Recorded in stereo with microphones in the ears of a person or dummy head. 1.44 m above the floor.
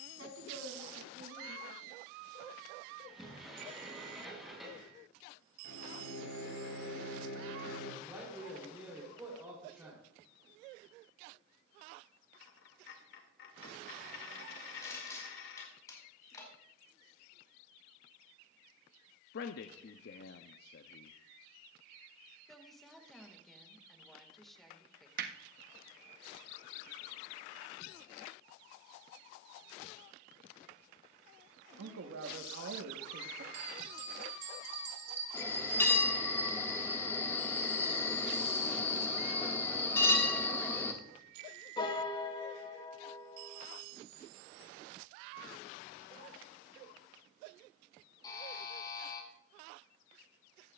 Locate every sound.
0.2 s a woman speaking: 75° right (ahead or behind), 5 m
3.0 s a sliding door: centre (ahead or behind), 6 m
5.6 s a microwave: 70° left (ahead or behind), 4.5 m
8.0 s a man speaking: 10° right (ahead or behind), 3.5 m
12.3 s a dropped coin: 65° left (ahead or behind), 2 m
14.8 s crushing: 25° left (ahead or behind), 4.5 m
19.3 s a man speaking: 55° left (ahead or behind), 0.6 m
22.5 s a woman speaking: 5° left (ahead or behind), 1.9 m
25.2 s hammering: 55° right (ahead or behind), 1.4 m
31.8 s a woman speaking: 85° right, 1.3 m
33.5 s a bell: 85° right, 4.5 m
35.3 s a bell: 15° left (ahead or behind), 1.6 m
41.8 s a piano: 30° left (ahead or behind), 1.6 m
48.2 s a buzzer: 25° left (ahead or behind), 7 m